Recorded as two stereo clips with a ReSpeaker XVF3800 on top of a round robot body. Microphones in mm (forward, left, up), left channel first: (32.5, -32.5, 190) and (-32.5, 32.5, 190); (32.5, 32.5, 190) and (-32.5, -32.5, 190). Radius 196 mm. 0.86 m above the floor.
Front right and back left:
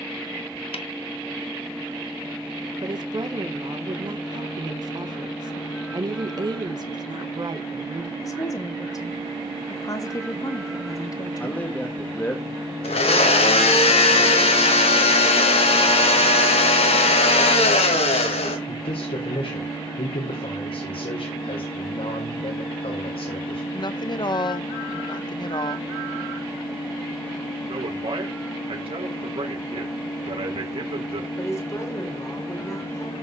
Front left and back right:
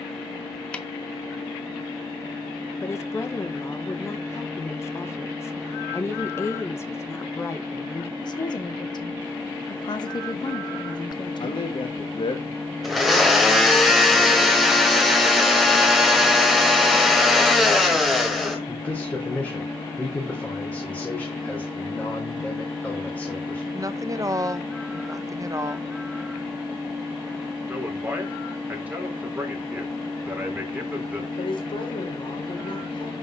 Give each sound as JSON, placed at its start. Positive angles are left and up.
{"t": 0.7, "sound": "a snare drum", "azimuth_deg": -35, "distance_m": 1.1}
{"t": 2.8, "sound": "a woman speaking", "azimuth_deg": 100, "distance_m": 1.3}
{"t": 8.2, "sound": "a woman speaking", "azimuth_deg": 5, "distance_m": 2.0}
{"t": 11.4, "sound": "a man speaking", "azimuth_deg": 25, "distance_m": 1.8}
{"t": 12.8, "sound": "a blender", "azimuth_deg": -45, "distance_m": 1.0}
{"t": 18.7, "sound": "a man speaking", "azimuth_deg": -30, "distance_m": 4.0}
{"t": 23.7, "sound": "a woman speaking", "azimuth_deg": -85, "distance_m": 0.8}
{"t": 27.7, "sound": "a man speaking", "azimuth_deg": 150, "distance_m": 4.0}
{"t": 31.4, "sound": "a woman speaking", "azimuth_deg": 15, "distance_m": 4.0}